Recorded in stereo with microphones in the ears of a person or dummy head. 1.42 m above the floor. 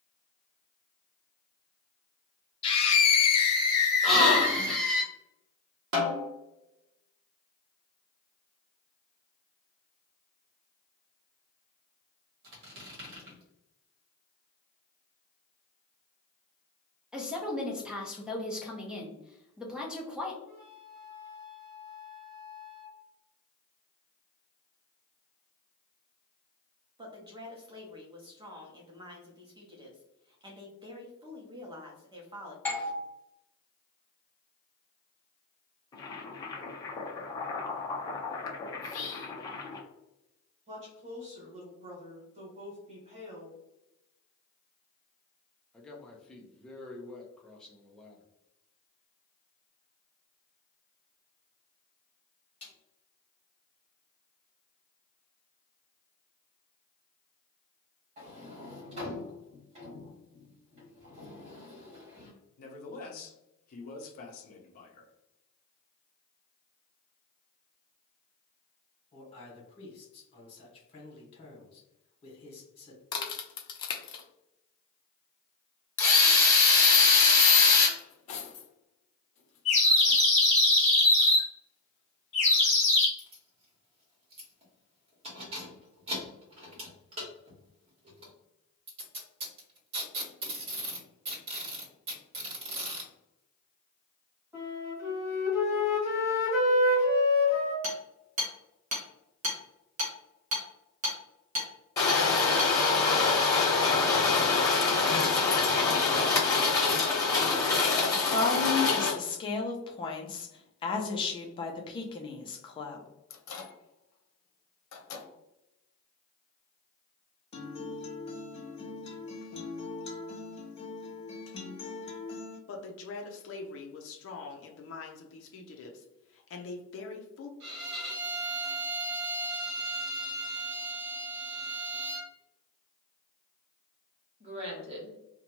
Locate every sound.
2.6 s a scream: 35° left (ahead or behind), 0.6 m; by 5.0 s centre (ahead or behind), 1.2 m
4.0 s a gasp: 5° right (ahead or behind), 0.7 m
5.9 s a snare drum: 55° right (ahead or behind), 0.8 m
12.4 s a squeak: 55° right (ahead or behind), 1.1 m
17.1 s a woman speaking: 5° left (ahead or behind), 0.6 m
20.4 s a flute: 25° left (ahead or behind), 1.3 m
27.0 s a woman speaking: 20° right (ahead or behind), 0.7 m
32.6 s a doorbell: 20° left (ahead or behind), 0.6 m
35.9 s boiling: 10° left (ahead or behind), 0.7 m
38.8 s whispering: 35° left (ahead or behind), 1.1 m
40.7 s a woman speaking: 25° right (ahead or behind), 1.2 m
45.7 s a man speaking: 5° right (ahead or behind), 0.5 m
52.6 s a snare drum: 35° left (ahead or behind), 0.6 m
58.2 s a sliding door: 45° right (ahead or behind), 1.4 m
62.6 s a man speaking: 55° left (ahead or behind), 0.7 m
69.1 s a man speaking: 25° left (ahead or behind), 1.3 m
73.1 s a crack: 15° left (ahead or behind), 0.6 m
76.0 s a drill: 5° left (ahead or behind), 1.3 m
78.0 s cutlery clinking: 30° left (ahead or behind), 0.8 m
79.7 s a bird: 45° left (ahead or behind), 0.9 m
83.2 s keys jangling: 40° right (ahead or behind), 1.2 m
88.9 s tape being pulled: 40° right (ahead or behind), 1.4 m
94.5 s a flute: 5° right (ahead or behind), 1.2 m
97.8 s hammering: 30° right (ahead or behind), 0.6 m
102.0 s crushing: 10° left (ahead or behind), 1.5 m
108.1 s a woman speaking: 35° left (ahead or behind), 0.5 m
113.3 s a microwave: 85° left, 0.8 m
117.5 s a guitar: 40° left (ahead or behind), 0.6 m
122.7 s a woman speaking: 65° left (ahead or behind), 0.5 m
127.6 s a violin: 55° right (ahead or behind), 1.0 m
134.4 s a woman speaking: 45° right (ahead or behind), 0.9 m